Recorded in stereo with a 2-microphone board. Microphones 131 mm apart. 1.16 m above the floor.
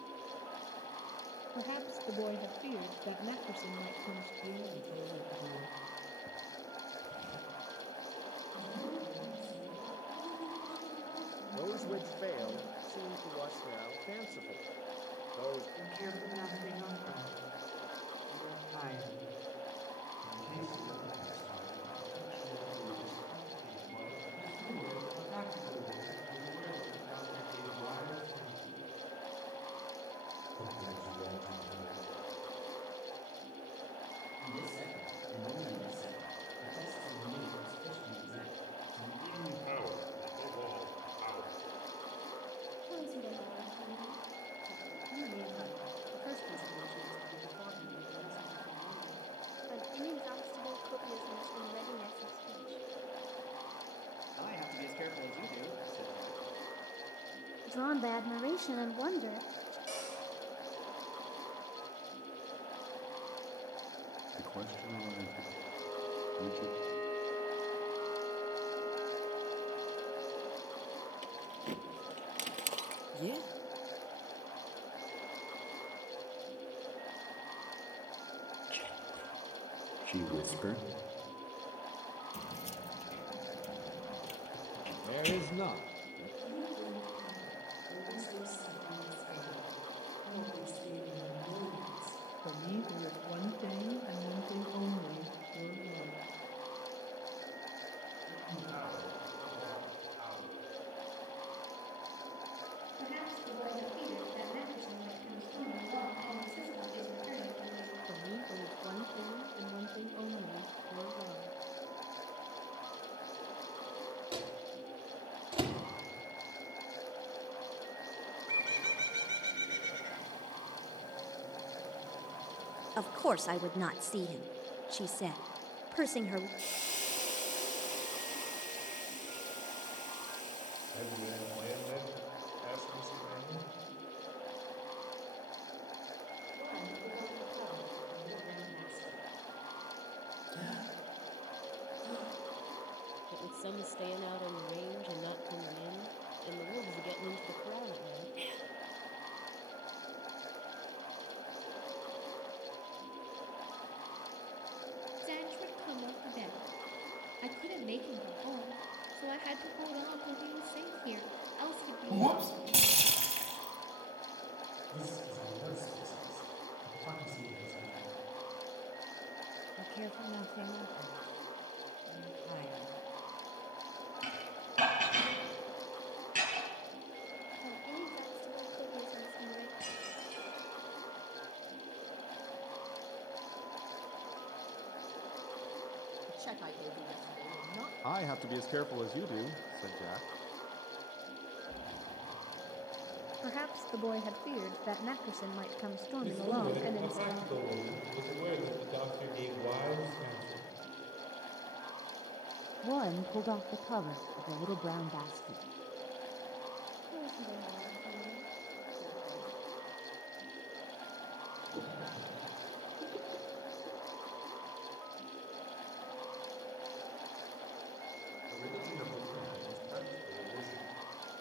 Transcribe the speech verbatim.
Perhaps the boy had feared that Macpherson might punish Peony for the duel. Those which failed seem to us now fanciful. Those who care for nothing on earth, we are tired. In cases of that sort, sexual abuse is practical with the will without taking a wider fancy. In this second, and only in this second, the tests of the need are sufficiently exact to give you power, above all, power. Consider our opinion. In the meantime, the first consideration is to be beforehand with the message from London. An inexhaustible copiousness and readiness of speech. I have to be as careful as you do, said I. Drawn by admiration and wonder. The question arises, Richard. Yeah. She whispered. There is not. For me, there is one thing and one thing only, your love. Power, power, power. Perhaps the boy had feared that Macpherson might consume the law and insist on his returning from his. For me, there is one thing and one thing only, your love. Of course I would not see him, she said, pursing her. Have you any plan then? Asked Mister Brandon. Why, we want to tell the new Grandmaster. But with some staying out on the range and not coming in, and the wolves are getting into the corral at night. I couldn't make him go home, so I had to hold on till he was safe here, else he'd be lost. This is the worst business. Hypocrisy is bad. I care for nothing on earth. I'm tired. An inexhaustible copiousness and readiness. Check I gave you yesterday will not. I have to be as careful as you do, said Jack. Perhaps the boy had feared that Macpherson might come storming along and insist. Practical was aware that the doctor gave wise counsel. Warren pulled off the cover of the little brown basket.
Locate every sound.
1.6 s a woman speaking: 50° left (ahead or behind), 1.2 m
4.4 s a drawer: 65° right (ahead or behind), 3 m
8.5 s a woman speaking: 40° left (ahead or behind), 6 m
11.6 s a man speaking: 25° left (ahead or behind), 1.0 m
15.8 s a woman speaking: 10° left (ahead or behind), 3.5 m
20.2 s a man speaking: 60° left (ahead or behind), 9 m
24.4 s a man speaking: 5° left (ahead or behind), 9.5 m
30.5 s a man speaking: 50° left (ahead or behind), 5 m
34.4 s a man speaking: 10° right (ahead or behind), 6.5 m
39.2 s a man speaking: 85° left, 3 m
42.9 s a woman speaking: 30° left (ahead or behind), 2.5 m
45.1 s a woman speaking: 20° right (ahead or behind), 2.5 m
49.7 s a woman speaking: 5° right (ahead or behind), 0.8 m
54.4 s a man speaking: 80° left, 2.0 m
57.7 s a woman speaking: 25° left (ahead or behind), 0.8 m
59.9 s a cupboard door: 70° left (ahead or behind), 6 m
64.3 s a man speaking: 15° right (ahead or behind), 2 m
65.7 s a violin: 30° left (ahead or behind), 2.5 m
71.2 s keys jangling: 65° right (ahead or behind), 1.1 m
73.1 s a man speaking: 45° right (ahead or behind), 0.7 m
78.7 s a man speaking: 15° left (ahead or behind), 1.6 m
82.3 s keys jangling: 55° left (ahead or behind), 0.5 m
85.0 s a man speaking: 55° left (ahead or behind), 1.1 m
86.4 s a woman speaking: 85° left, 4.5 m
92.4 s a woman speaking: 85° left, 1.4 m
98.3 s a man speaking: 30° right (ahead or behind), 6 m
103.0 s a woman speaking: 90° right, 7.5 m
108.1 s a woman speaking: 30° right (ahead or behind), 1.2 m
114.3 s a microwave: 40° right (ahead or behind), 2 m
118.5 s a bird: 30° right (ahead or behind), 1.7 m
123.0 s a woman speaking: centre (ahead or behind), 0.7 m
126.6 s a hiss: 65° left (ahead or behind), 1.6 m
130.9 s a man speaking: 20° right (ahead or behind), 5.5 m
136.5 s a woman speaking: 85° right, 5.5 m
140.5 s a gasp: 35° left (ahead or behind), 6.5 m
143.3 s a woman speaking: 50° left (ahead or behind), 0.8 m
148.4 s whispering: 65° right (ahead or behind), 1.0 m
155.2 s a woman speaking: 85° right, 1.7 m
162.1 s breaking glass: 50° right (ahead or behind), 2.0 m
164.9 s a man speaking: 20° right (ahead or behind), 7.5 m
169.8 s a woman speaking: 65° left (ahead or behind), 1.2 m
174.2 s dishes clattering: 80° right, 9 m
177.6 s a woman speaking: 60° left (ahead or behind), 1.4 m
179.8 s dishes clattering: 75° left (ahead or behind), 5.5 m
186.3 s a woman speaking: 30° right (ahead or behind), 1.5 m
188.0 s a man speaking: 35° left (ahead or behind), 0.7 m
191.7 s a splash: 45° left (ahead or behind), 2.5 m
193.4 s a woman speaking: 20° left (ahead or behind), 1.0 m
196.2 s a man speaking: 65° right (ahead or behind), 4.5 m
202.8 s a woman speaking: 30° left (ahead or behind), 0.7 m
207.1 s a woman speaking: 20° right (ahead or behind), 2 m
211.6 s a splash: 35° right (ahead or behind), 2.5 m
218.5 s a man speaking: 25° right (ahead or behind), 5.5 m
219.9 s a cowbell: 40° right (ahead or behind), 8.5 m